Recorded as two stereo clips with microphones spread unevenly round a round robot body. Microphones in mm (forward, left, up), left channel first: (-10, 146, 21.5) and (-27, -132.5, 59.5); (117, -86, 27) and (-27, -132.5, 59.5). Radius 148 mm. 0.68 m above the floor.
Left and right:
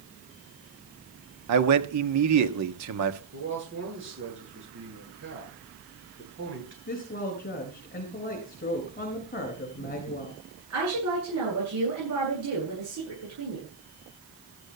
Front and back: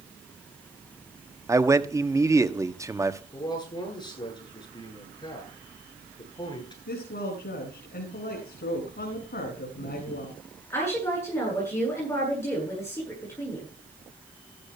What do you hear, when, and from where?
1.5 s a man speaking: 85° right, 1.7 m
3.3 s a man speaking: 45° right, 10 m
6.9 s a woman speaking: 30° left, 4 m
10.7 s a woman speaking: 55° right, 10 m